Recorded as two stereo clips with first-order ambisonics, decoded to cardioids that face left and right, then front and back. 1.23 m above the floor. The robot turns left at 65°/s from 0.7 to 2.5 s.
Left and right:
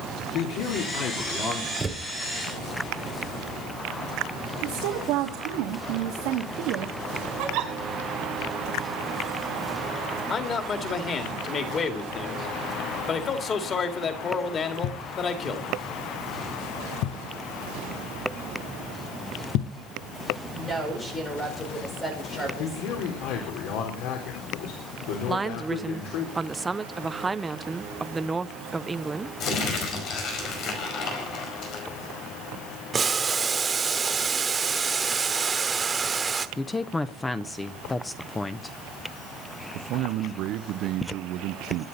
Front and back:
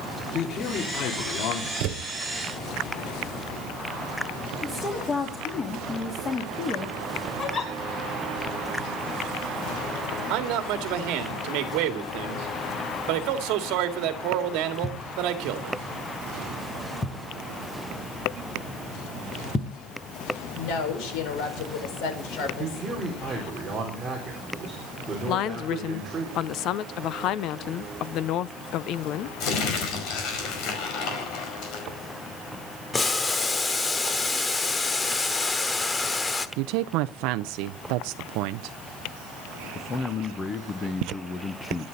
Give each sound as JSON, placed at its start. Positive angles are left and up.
{"t": 0.3, "sound": "a man speaking", "azimuth_deg": 75, "distance_m": 3.5}
{"t": 1.8, "sound": "a thud", "azimuth_deg": -170, "distance_m": 2.5}
{"t": 4.6, "sound": "a woman speaking", "azimuth_deg": -65, "distance_m": 2.5}
{"t": 7.4, "sound": "a giggle", "azimuth_deg": -65, "distance_m": 7.0}
{"t": 10.3, "sound": "a man speaking", "azimuth_deg": 150, "distance_m": 2.0}
{"t": 14.8, "sound": "a thud", "azimuth_deg": 75, "distance_m": 3.0}
{"t": 20.5, "sound": "a woman speaking", "azimuth_deg": 10, "distance_m": 5.0}
{"t": 22.6, "sound": "a man speaking", "azimuth_deg": 100, "distance_m": 4.0}
{"t": 25.3, "sound": "a woman speaking", "azimuth_deg": -15, "distance_m": 0.7}
{"t": 29.4, "sound": "crumpling", "azimuth_deg": 40, "distance_m": 5.0}
{"t": 32.9, "sound": "boiling", "azimuth_deg": -50, "distance_m": 0.9}
{"t": 36.6, "sound": "a woman speaking", "azimuth_deg": 170, "distance_m": 0.6}
{"t": 39.7, "sound": "a man speaking", "azimuth_deg": -70, "distance_m": 0.9}